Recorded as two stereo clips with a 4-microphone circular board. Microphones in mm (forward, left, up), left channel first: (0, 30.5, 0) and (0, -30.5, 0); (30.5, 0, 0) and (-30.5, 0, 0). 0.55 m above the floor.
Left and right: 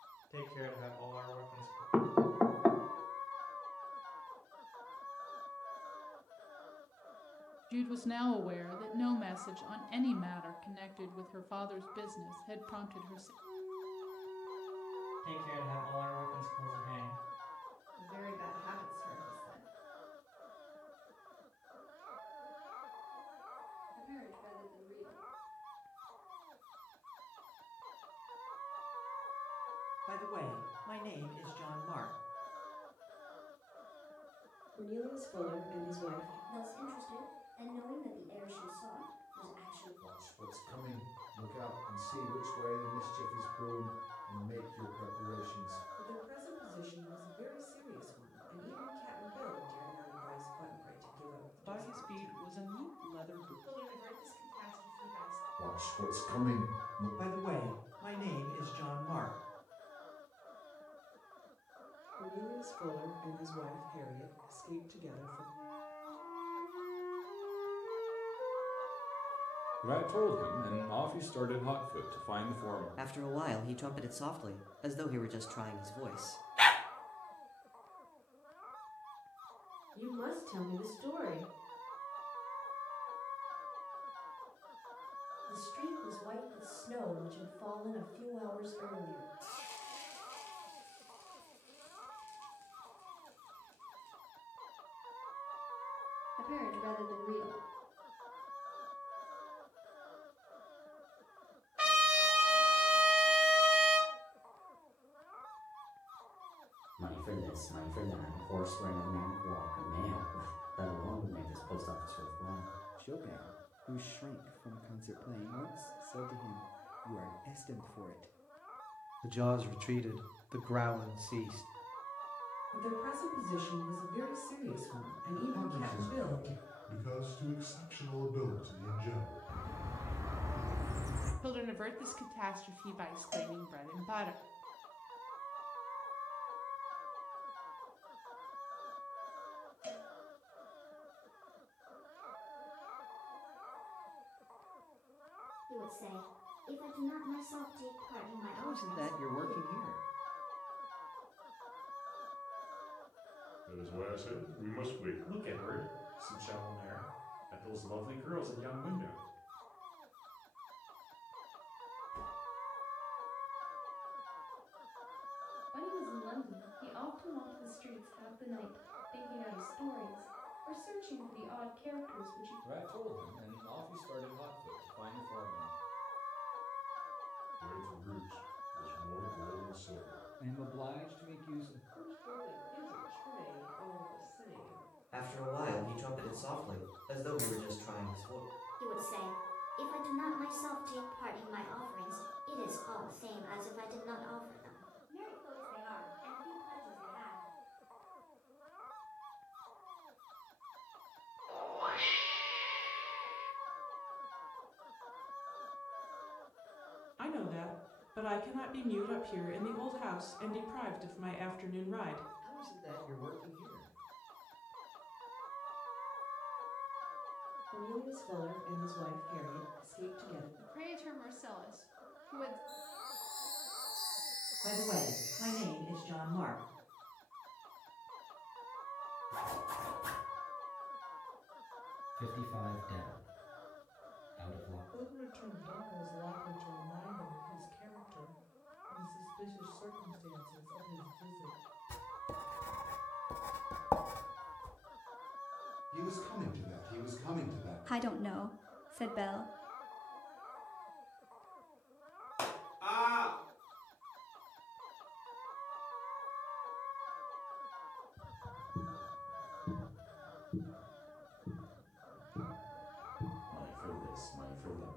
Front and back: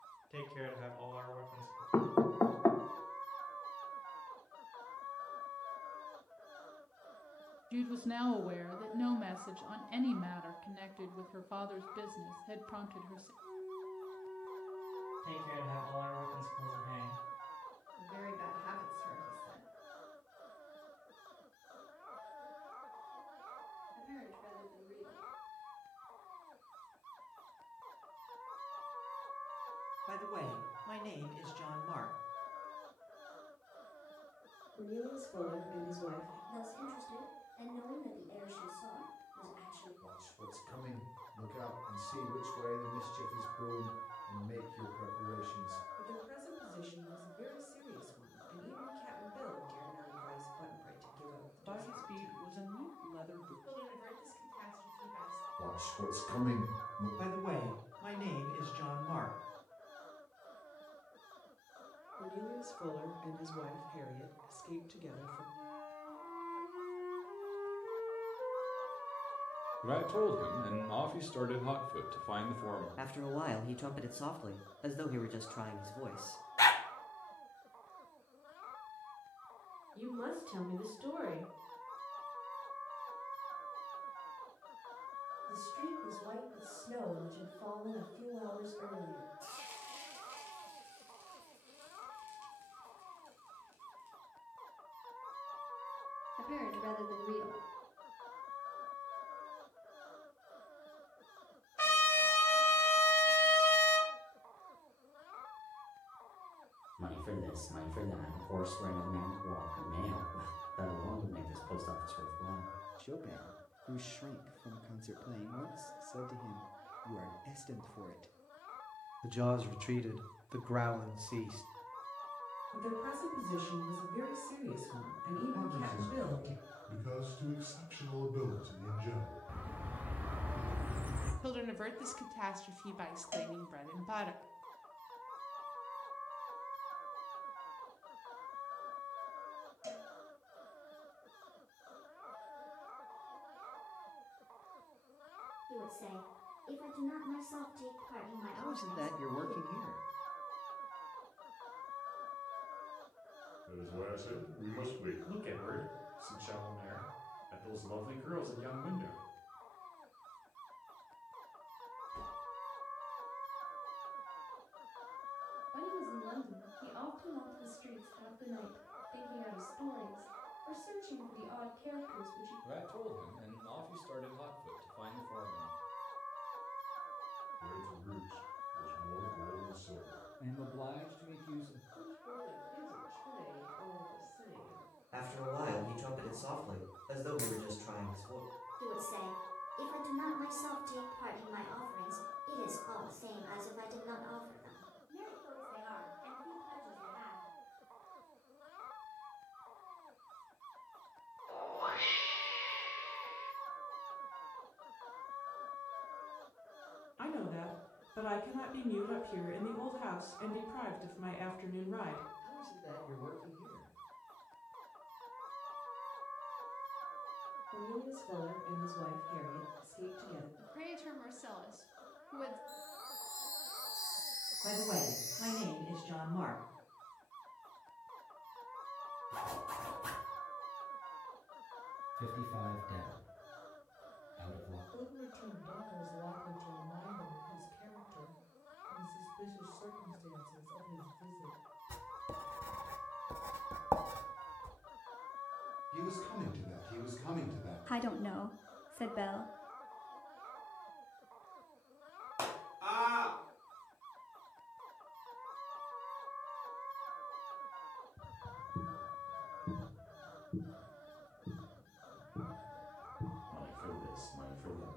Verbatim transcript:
take care and have all our weapons. Jude was now aware that no message on any matter connected with her father's business had prompted her. Take care and have all our weapons close and hang. A very bad habit, sir, he said. The marriage better than reading. By the way, my name is John Mark. Cornelius Fuller and his wife, thus interested, and knowing that the heir she sought was actually... Watch what's coming, look out and see which way the mischief is brewing, and make your preparations. But their present position was a very serious one, and even Captain Bill dared not advise Button-Bright to give up. By his feet was a neat leather boot. Will you avert this catastrophe by... Watch what's coming. Look. By the way, my name is John Mark. Cornelius Fuller and his wife, Harriet, escaped together from... That told him, and off he started hotfoot to find the foreman. After a while, he trumpeted softly, as though he were just trying his voice. You must tell me the story. The street was white with snow which had fallen a few hours earlier. Apparent rather than real. Money for this, money for that, horse ring, a man walk, a mail. That alone would make this post office worthwhile. Chopin, who shrank from concert playing once, said to him, "You are destined for it." The jaws retreated, the growling ceased. But their present position was a very serious one, and even Captain Bill... Because to exceptional ability in general. Children avert this catastrophe by exclaiming bread and butter. He would say, if I do not myself take part in my own... How is it that you're working here? That is why I said we must wait. Look, Edward, said Chalamer, at those lovely girls at yon window. When he was in London, he often walked the streets half the night, thinking out his stories, or searching for the odd characters which he... Rat told him, and off he started hotfoot to find the foreman. There to roots was more gold and silver. I am obliged to make use of... Which building is a tray all the same? After a while, he trumpeted softly, as though he were just trying his voice. He would say, if I do not myself take part in my offerings, it is all the same as if I did not offer them. Merry folks they are, and few pledges they have. I know that, but I cannot be mewed up here in the old house and deprived of my afternoon ride. How is it that you're working here? Cornelius Fuller and his wife, Harriet, escaped together. The Praetor Marcellus, who had... By the way, my name is John Mark. Fifty-five down. Out of luck. Literature Douglas Locker to remind him of his character and the suspicious circumstances of his visit. He was coming to that. He was coming to that. I don't know, said Belle. Ah! Money for this, money for that.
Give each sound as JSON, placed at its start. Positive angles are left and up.
{"t": 0.3, "sound": "a man speaking", "azimuth_deg": 80, "distance_m": 1.5}
{"t": 1.9, "sound": "knocking", "azimuth_deg": -15, "distance_m": 0.6}
{"t": 7.7, "sound": "a woman speaking", "azimuth_deg": -165, "distance_m": 0.6}
{"t": 13.4, "sound": "a flute", "azimuth_deg": -75, "distance_m": 2.0}
{"t": 15.2, "sound": "a man speaking", "azimuth_deg": 155, "distance_m": 4.0}
{"t": 18.0, "sound": "a woman speaking", "azimuth_deg": -100, "distance_m": 4.5}
{"t": 23.9, "sound": "a woman speaking", "azimuth_deg": -100, "distance_m": 4.0}
{"t": 30.1, "sound": "a man speaking", "azimuth_deg": 85, "distance_m": 1.2}
{"t": 34.8, "sound": "a woman speaking", "azimuth_deg": 5, "distance_m": 1.8}
{"t": 36.5, "sound": "a woman speaking", "azimuth_deg": -40, "distance_m": 3.5}
{"t": 40.0, "sound": "a man speaking", "azimuth_deg": -90, "distance_m": 3.0}
{"t": 46.0, "sound": "a woman speaking", "azimuth_deg": -85, "distance_m": 1.9}
{"t": 51.6, "sound": "a woman speaking", "azimuth_deg": 175, "distance_m": 1.2}
{"t": 53.6, "sound": "a woman speaking", "azimuth_deg": -60, "distance_m": 3.0}
{"t": 55.6, "sound": "a man speaking", "azimuth_deg": -45, "distance_m": 2.5}
{"t": 57.2, "sound": "a man speaking", "azimuth_deg": 60, "distance_m": 1.7}
{"t": 62.2, "sound": "a woman speaking", "azimuth_deg": -80, "distance_m": 1.5}
{"t": 65.5, "sound": "a flute", "azimuth_deg": 125, "distance_m": 1.4}
{"t": 69.8, "sound": "a man speaking", "azimuth_deg": 65, "distance_m": 1.1}
{"t": 73.0, "sound": "a man speaking", "azimuth_deg": -5, "distance_m": 0.7}
{"t": 76.6, "sound": "a dog barking", "azimuth_deg": 15, "distance_m": 0.7}
{"t": 80.0, "sound": "a woman speaking", "azimuth_deg": -120, "distance_m": 1.8}
{"t": 85.5, "sound": "a woman speaking", "azimuth_deg": 180, "distance_m": 3.0}
{"t": 89.4, "sound": "frying", "azimuth_deg": 135, "distance_m": 1.9}
{"t": 96.4, "sound": "a woman speaking", "azimuth_deg": -80, "distance_m": 1.6}
{"t": 101.8, "sound": "a trumpet", "azimuth_deg": -30, "distance_m": 1.6}
{"t": 107.0, "sound": "a man speaking", "azimuth_deg": 80, "distance_m": 1.7}
{"t": 113.0, "sound": "a man speaking", "azimuth_deg": 75, "distance_m": 0.7}
{"t": 119.2, "sound": "a man speaking", "azimuth_deg": -130, "distance_m": 0.6}
{"t": 122.7, "sound": "a woman speaking", "azimuth_deg": 140, "distance_m": 3.5}
{"t": 125.5, "sound": "a man speaking", "azimuth_deg": 140, "distance_m": 2.0}
{"t": 129.5, "sound": "a bird", "azimuth_deg": -120, "distance_m": 0.9}
{"t": 131.4, "sound": "a woman speaking", "azimuth_deg": -110, "distance_m": 0.7}
{"t": 133.3, "sound": "a cowbell", "azimuth_deg": -130, "distance_m": 1.0}
{"t": 139.8, "sound": "a cowbell", "azimuth_deg": -155, "distance_m": 1.6}
{"t": 145.7, "sound": "a woman speaking", "azimuth_deg": -110, "distance_m": 1.7}
{"t": 148.6, "sound": "a man speaking", "azimuth_deg": 60, "distance_m": 0.6}
{"t": 153.7, "sound": "a man speaking", "azimuth_deg": -170, "distance_m": 2.0}
{"t": 155.3, "sound": "a man speaking", "azimuth_deg": -125, "distance_m": 2.5}
{"t": 162.1, "sound": "a whoosh", "azimuth_deg": -50, "distance_m": 4.0}
{"t": 165.7, "sound": "a woman speaking", "azimuth_deg": -160, "distance_m": 3.0}
{"t": 172.6, "sound": "a man speaking", "azimuth_deg": -80, "distance_m": 1.9}
{"t": 177.6, "sound": "a man speaking", "azimuth_deg": 170, "distance_m": 3.5}
{"t": 180.4, "sound": "a man speaking", "azimuth_deg": 25, "distance_m": 0.9}
{"t": 181.9, "sound": "a woman speaking", "azimuth_deg": -160, "distance_m": 2.0}
{"t": 185.1, "sound": "a man speaking", "azimuth_deg": 150, "distance_m": 3.5}
{"t": 187.4, "sound": "a dropped coin", "azimuth_deg": -110, "distance_m": 3.0}
{"t": 188.8, "sound": "a woman speaking", "azimuth_deg": -155, "distance_m": 1.9}
{"t": 195.1, "sound": "a woman speaking", "azimuth_deg": -155, "distance_m": 1.8}
{"t": 201.5, "sound": "a whoosh", "azimuth_deg": -30, "distance_m": 2.5}
{"t": 207.2, "sound": "a woman speaking", "azimuth_deg": 0, "distance_m": 1.5}
{"t": 212.4, "sound": "a man speaking", "azimuth_deg": -10, "distance_m": 1.9}
{"t": 217.7, "sound": "a woman speaking", "azimuth_deg": -35, "distance_m": 1.4}
{"t": 220.6, "sound": "a woman speaking", "azimuth_deg": -115, "distance_m": 1.0}
{"t": 222.7, "sound": "a chime", "azimuth_deg": 10, "distance_m": 1.4}
{"t": 224.6, "sound": "a man speaking", "azimuth_deg": -115, "distance_m": 1.5}
{"t": 229.3, "sound": "a zipper", "azimuth_deg": -105, "distance_m": 4.5}
{"t": 232.2, "sound": "a man speaking", "azimuth_deg": 155, "distance_m": 4.0}
{"t": 234.9, "sound": "a woman speaking", "azimuth_deg": 15, "distance_m": 1.8}
{"t": 241.9, "sound": "writing", "azimuth_deg": 140, "distance_m": 0.6}
{"t": 245.9, "sound": "a man speaking", "azimuth_deg": -70, "distance_m": 3.5}
{"t": 247.9, "sound": "a woman speaking", "azimuth_deg": -10, "distance_m": 0.7}
{"t": 252.4, "sound": "a scream", "azimuth_deg": 145, "distance_m": 3.0}
{"t": 258.2, "sound": "footsteps", "azimuth_deg": -165, "distance_m": 1.4}
{"t": 263.5, "sound": "a man speaking", "azimuth_deg": -110, "distance_m": 4.0}